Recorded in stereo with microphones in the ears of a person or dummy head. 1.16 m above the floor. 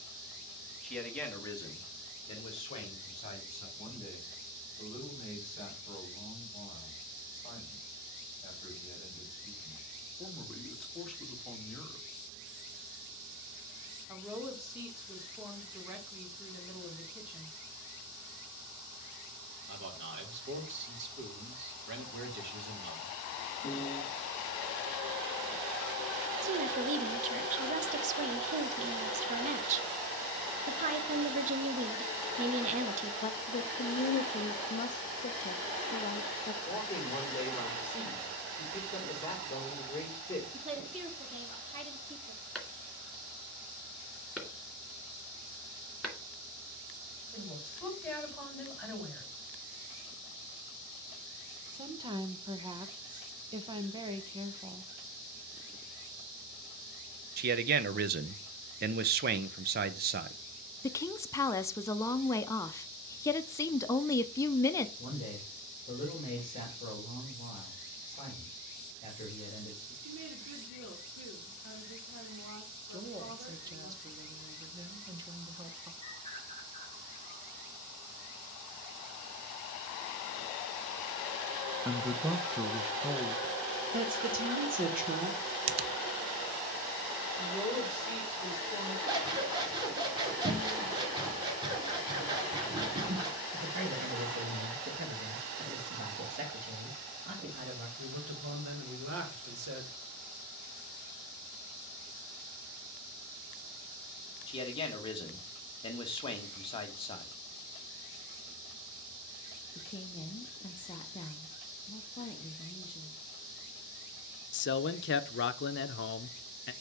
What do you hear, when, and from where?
0.8 s a man speaking: centre (ahead or behind), 1.4 m; by 3.7 s 35° left (ahead or behind), 3 m
3.8 s a man speaking: 25° left (ahead or behind), 4 m
10.2 s a man speaking: centre (ahead or behind), 2 m
14.1 s a woman speaking: 10° right (ahead or behind), 2.5 m
19.7 s a man speaking: 65° right (ahead or behind), 3 m
23.6 s a piano: 30° left (ahead or behind), 3.5 m
26.4 s a woman speaking: 40° right (ahead or behind), 0.9 m
33.2 s a woman speaking: 35° left (ahead or behind), 0.8 m
36.6 s a man speaking: 15° left (ahead or behind), 4 m
40.5 s a woman speaking: 40° right (ahead or behind), 2.5 m
42.5 s a clap: 5° right (ahead or behind), 2 m
47.3 s a woman speaking: centre (ahead or behind), 5 m
51.7 s a woman speaking: 25° right (ahead or behind), 0.8 m
57.4 s a man speaking: 50° right (ahead or behind), 0.6 m
60.8 s a woman speaking: 15° left (ahead or behind), 0.6 m
65.0 s a man speaking: 35° left (ahead or behind), 4 m
70.0 s a woman speaking: 80° right, 2 m
72.9 s a woman speaking: 25° right (ahead or behind), 1.2 m
76.0 s a bird: 25° left (ahead or behind), 3.5 m
81.8 s a man speaking: 5° right (ahead or behind), 0.6 m
83.9 s a woman speaking: 45° right (ahead or behind), 2 m
85.7 s a finger snap: 35° right (ahead or behind), 0.7 m
87.4 s a woman speaking: 15° left (ahead or behind), 4.5 m
89.1 s scissors: 25° right (ahead or behind), 2 m
93.5 s a man speaking: 60° right (ahead or behind), 2.5 m
98.0 s a man speaking: 75° right (ahead or behind), 2.5 m
104.5 s a man speaking: 25° left (ahead or behind), 1.3 m
109.8 s a woman speaking: 20° left (ahead or behind), 0.7 m
114.5 s a man speaking: 50° left (ahead or behind), 0.7 m